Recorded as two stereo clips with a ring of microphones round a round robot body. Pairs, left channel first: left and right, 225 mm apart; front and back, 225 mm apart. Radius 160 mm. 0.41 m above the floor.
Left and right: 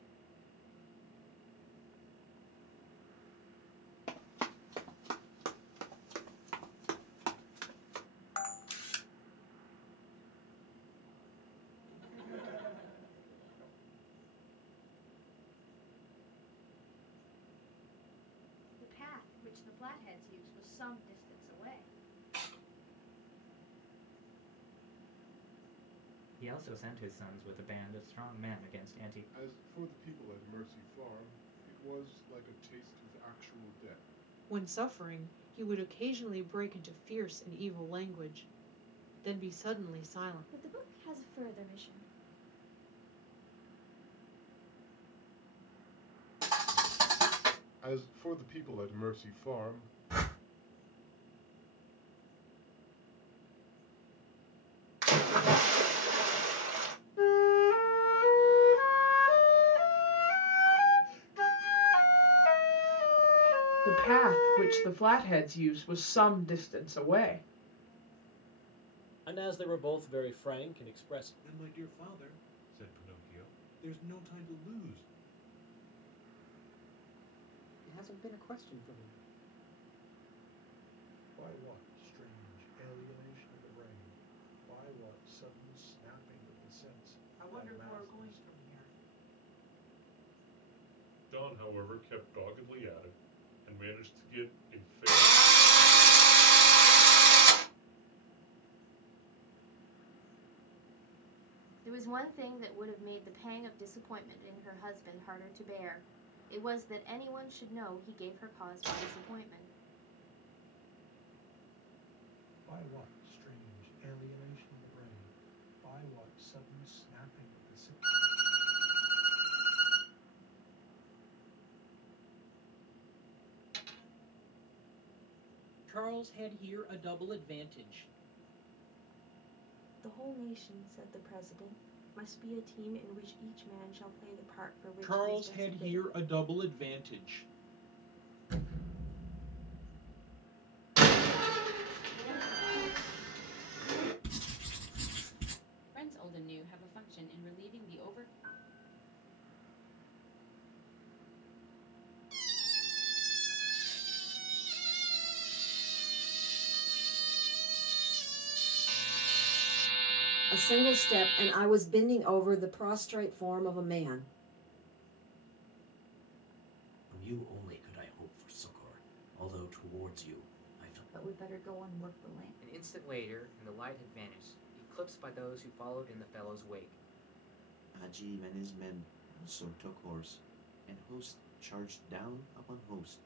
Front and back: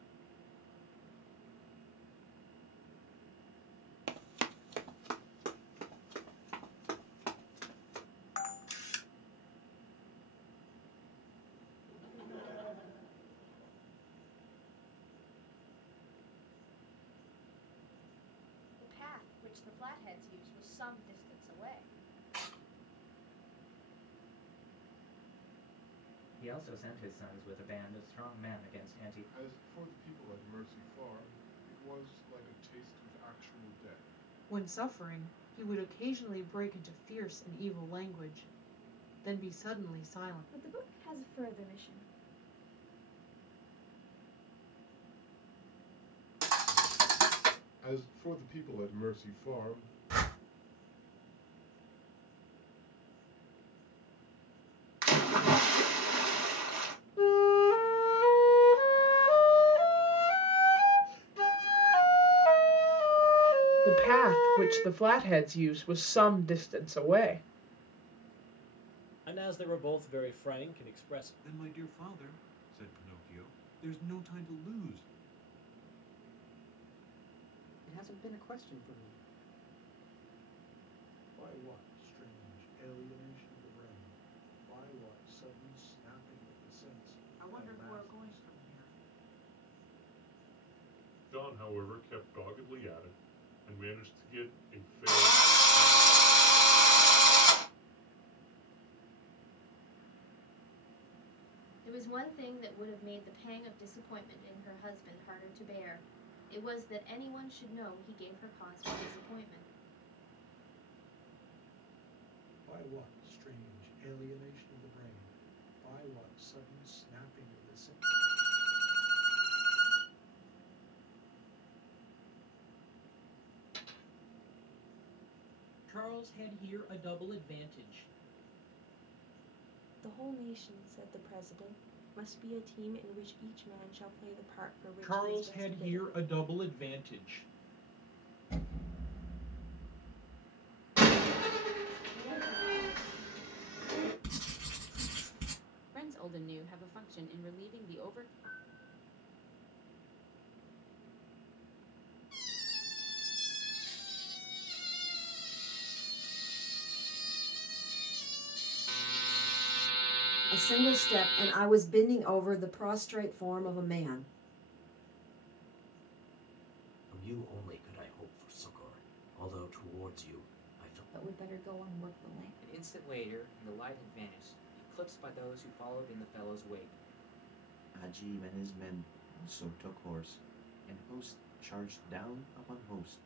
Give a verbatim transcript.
The path which the Flatheads used was some distance away. He also sent his sons with a band of strong men against Antiochus. As for the people at Mercy Farm, it was like a taste of actual death. When suffering, he would occasionally break into fierce and evil language, then be suddenly silent. But the book has a further mission. As for the people at Mercy Farm, the path which the Flatheads used was some distance away. And as they were both very frank and expressive. Then, my dear father, said Pinocchio, there's no time to lose. It hasn't been a question for me. By what strange alienation of the brain? By what sudden snapping of the sense? I wonder who are going from here. John, however, kept doggedly at it and managed to get a fair... There was one thing that would have made the pang of disappointment in her husband harder to bear. It was that anyone should know he gave her cause for disappointment. By what strange alienation of the brain? By what sudden snapping of the sense? Charles had here a double advantage. The whole nation, said the president, must be a team in which each man shall play the part for which Charles had here a double advantage. Friends old and new have a function in relieving the over... A single step, and I was bending over the prostrate form of a man. From you only could I hope for succor, although towards you I felt... But we'd better go and work the lamp. An instant later, and the light had vanished, eclipsed by those who followed in the fellow's wake. Ajib and his men also took horse, and host charged down upon host.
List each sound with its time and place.
4.1 s running footsteps: 150° left, 0.6 m; by 8.1 s 90° right, 1.9 m
8.4 s a camera shutter: 35° left, 1.3 m
11.9 s laughter: 80° right, 2.5 m
18.8 s a woman speaking: 125° left, 1.3 m
22.3 s tearing paper: 115° right, 2.5 m
26.4 s a man speaking: 40° right, 1.2 m
29.3 s a man speaking: 115° right, 2.0 m
34.5 s a woman speaking: 65° right, 1.0 m
40.5 s a woman speaking: 105° right, 0.8 m
46.4 s a thud: 165° right, 1.2 m
47.8 s a man speaking: 10° left, 1.0 m
50.1 s a whoosh: straight behind, 0.9 m
55.0 s a splash: 140° right, 1.3 m
57.2 s a flute: 65° left, 0.7 m
63.9 s a woman speaking: 105° left, 1.0 m
69.3 s a man speaking: 30° left, 1.0 m
71.4 s a man speaking: 95° left, 1.4 m
77.9 s a man speaking: 45° left, 0.9 m
81.4 s a man speaking: 100° right, 1.7 m
87.4 s a woman speaking: 125° right, 2.5 m
91.3 s a man speaking: 100° right, 2 m
95.1 s a drill: 75° right, 1.7 m
101.8 s a woman speaking: 15° right, 1.1 m
108.8 s a gunshot: 100° right, 0.8 m
112.7 s a man speaking: 170° right, 1.6 m
118.0 s a violin: 155° left, 1.2 m
123.7 s a dropped coin: 105° right, 1.5 m
125.9 s a man speaking: 80° right, 0.9 m
130.0 s a woman speaking: straight behind, 0.8 m
135.0 s a man speaking: 75° right, 0.8 m
138.5 s an explosion: 80° right, 2.5 m
141.0 s a door slam: 95° right, 1.2 m
144.2 s writing: 150° right, 1.5 m
145.9 s a woman speaking: 110° left, 0.9 m
148.4 s a piano: 110° right, 1.7 m
152.3 s a squeak: 55° right, 0.9 m
158.9 s a buzzer: 120° right, 2.0 m
160.5 s a woman speaking: 80° right, 1.2 m
167.1 s a man speaking: 85° right, 2 m
171.1 s a woman speaking: 170° left, 0.9 m
172.6 s a man speaking: 10° left, 1.1 m
177.9 s a man speaking: 100° right, 0.9 m